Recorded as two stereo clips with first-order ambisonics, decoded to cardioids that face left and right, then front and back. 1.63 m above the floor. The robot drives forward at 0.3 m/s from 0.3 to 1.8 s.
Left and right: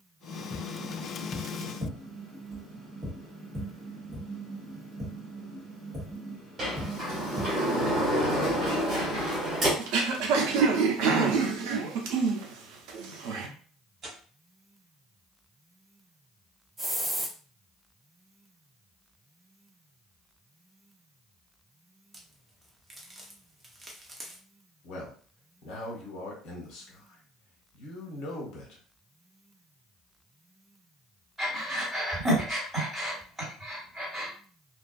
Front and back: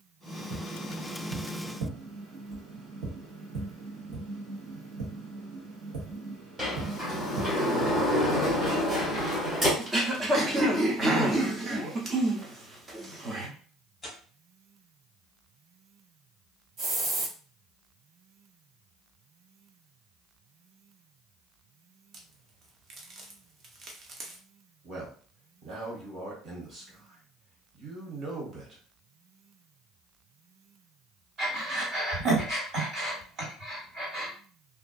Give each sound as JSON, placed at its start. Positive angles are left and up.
{"t": 0.5, "sound": "tapping", "azimuth_deg": -175, "distance_m": 0.6}
{"t": 6.6, "sound": "a sliding door", "azimuth_deg": -115, "distance_m": 1.4}
{"t": 9.8, "sound": "throat clearing", "azimuth_deg": -110, "distance_m": 0.5}
{"t": 14.0, "sound": "tearing paper", "azimuth_deg": -75, "distance_m": 1.3}
{"t": 16.8, "sound": "a hiss", "azimuth_deg": -160, "distance_m": 1.2}
{"t": 22.1, "sound": "a crack", "azimuth_deg": -160, "distance_m": 0.5}
{"t": 24.8, "sound": "a man speaking", "azimuth_deg": 125, "distance_m": 1.2}
{"t": 31.4, "sound": "breathing", "azimuth_deg": -175, "distance_m": 2.0}